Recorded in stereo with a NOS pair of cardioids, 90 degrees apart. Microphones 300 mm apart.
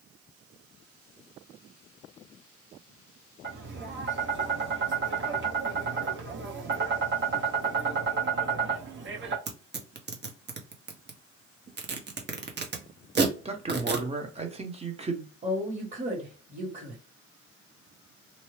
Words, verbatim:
Doctor Mortimer, I think you could... Oh, you could. You could.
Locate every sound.
3.4 s tapping: 40° right, 1.1 m
9.5 s tearing paper: 35° right, 0.9 m
13.4 s a man speaking: 20° right, 1.0 m
15.4 s a woman speaking: 25° right, 1.5 m